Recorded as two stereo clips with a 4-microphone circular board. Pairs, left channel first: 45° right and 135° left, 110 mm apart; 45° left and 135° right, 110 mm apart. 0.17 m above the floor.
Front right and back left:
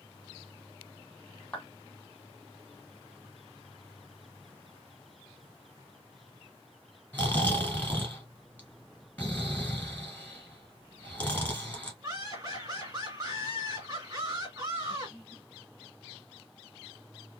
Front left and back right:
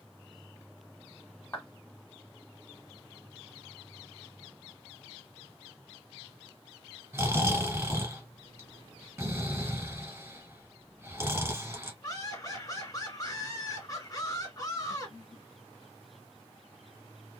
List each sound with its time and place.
1.5 s a clap: 10° left, 1.3 m
7.1 s snoring: 100° right, 1.8 m
12.0 s laughter: 90° left, 2 m